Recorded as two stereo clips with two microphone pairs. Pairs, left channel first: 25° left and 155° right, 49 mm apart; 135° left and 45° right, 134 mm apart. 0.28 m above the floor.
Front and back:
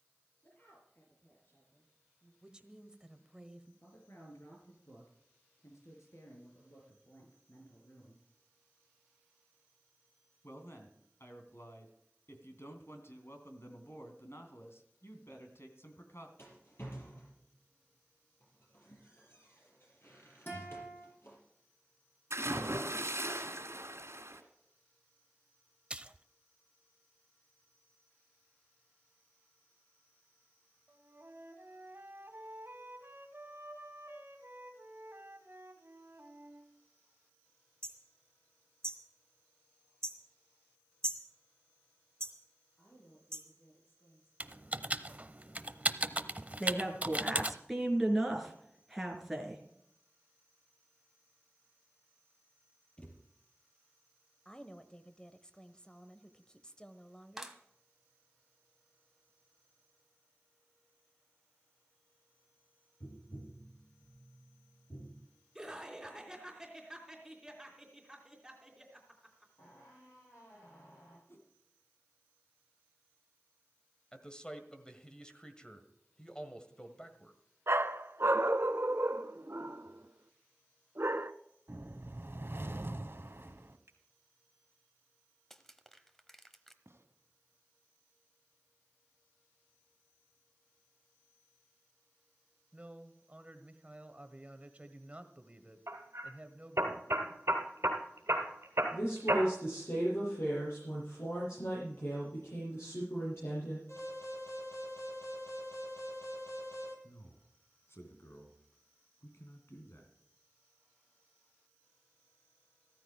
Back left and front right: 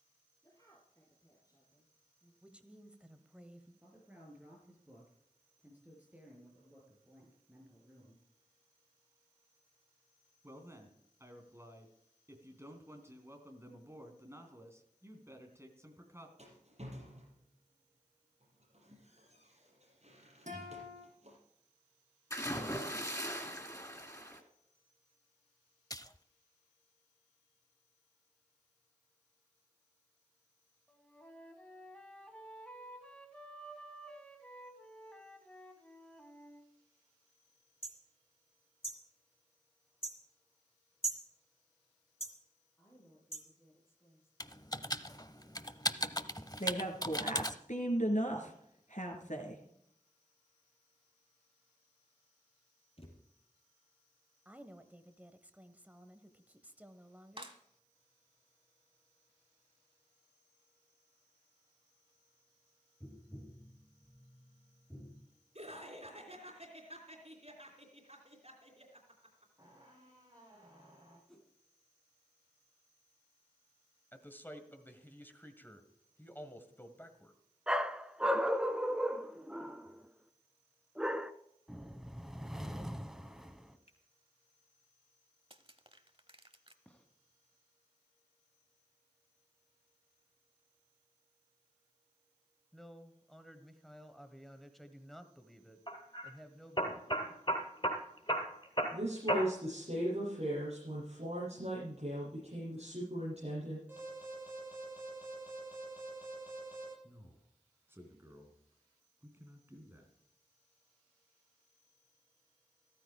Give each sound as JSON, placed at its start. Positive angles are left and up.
{"t": 0.4, "sound": "a woman speaking", "azimuth_deg": 70, "distance_m": 5.5}
{"t": 2.4, "sound": "a woman speaking", "azimuth_deg": -110, "distance_m": 1.4}
{"t": 3.8, "sound": "a man speaking", "azimuth_deg": 30, "distance_m": 5.0}
{"t": 10.4, "sound": "a man speaking", "azimuth_deg": 20, "distance_m": 3.0}
{"t": 16.4, "sound": "a rattle", "azimuth_deg": -15, "distance_m": 5.5}
{"t": 20.5, "sound": "a guitar", "azimuth_deg": -20, "distance_m": 9.0}
{"t": 22.3, "sound": "a splash", "azimuth_deg": -160, "distance_m": 2.0}
{"t": 25.9, "sound": "a splash", "azimuth_deg": 150, "distance_m": 0.5}
{"t": 30.9, "sound": "a flute", "azimuth_deg": -150, "distance_m": 2.0}
{"t": 37.8, "sound": "hammering", "azimuth_deg": 175, "distance_m": 3.0}
{"t": 42.8, "sound": "a woman speaking", "azimuth_deg": 60, "distance_m": 9.0}
{"t": 44.4, "sound": "typing on a keyboard", "azimuth_deg": 165, "distance_m": 0.7}
{"t": 46.6, "sound": "a woman speaking", "azimuth_deg": 115, "distance_m": 3.5}
{"t": 53.0, "sound": "a thud", "azimuth_deg": 90, "distance_m": 3.5}
{"t": 54.5, "sound": "a woman speaking", "azimuth_deg": 10, "distance_m": 1.0}
{"t": 57.4, "sound": "a clap", "azimuth_deg": -75, "distance_m": 1.7}
{"t": 63.0, "sound": "tapping", "azimuth_deg": 55, "distance_m": 8.0}
{"t": 65.5, "sound": "laughter", "azimuth_deg": -65, "distance_m": 3.0}
{"t": 69.6, "sound": "a squeak", "azimuth_deg": 20, "distance_m": 6.0}
{"t": 71.3, "sound": "a whoosh", "azimuth_deg": 45, "distance_m": 2.5}
{"t": 74.1, "sound": "a man speaking", "azimuth_deg": 75, "distance_m": 1.6}
{"t": 77.7, "sound": "a dog barking", "azimuth_deg": -130, "distance_m": 0.7}
{"t": 81.7, "sound": "a whoosh", "azimuth_deg": -135, "distance_m": 1.0}
{"t": 83.9, "sound": "a finger snap", "azimuth_deg": 175, "distance_m": 4.0}
{"t": 85.5, "sound": "crushing", "azimuth_deg": -55, "distance_m": 1.0}
{"t": 86.8, "sound": "a gunshot", "azimuth_deg": -150, "distance_m": 1.8}
{"t": 92.7, "sound": "a man speaking", "azimuth_deg": -140, "distance_m": 1.5}
{"t": 95.9, "sound": "hammering", "azimuth_deg": -175, "distance_m": 3.0}
{"t": 98.9, "sound": "a woman speaking", "azimuth_deg": -10, "distance_m": 7.0}
{"t": 103.9, "sound": "an alarm", "azimuth_deg": 30, "distance_m": 9.5}
{"t": 107.0, "sound": "a man speaking", "azimuth_deg": 25, "distance_m": 2.5}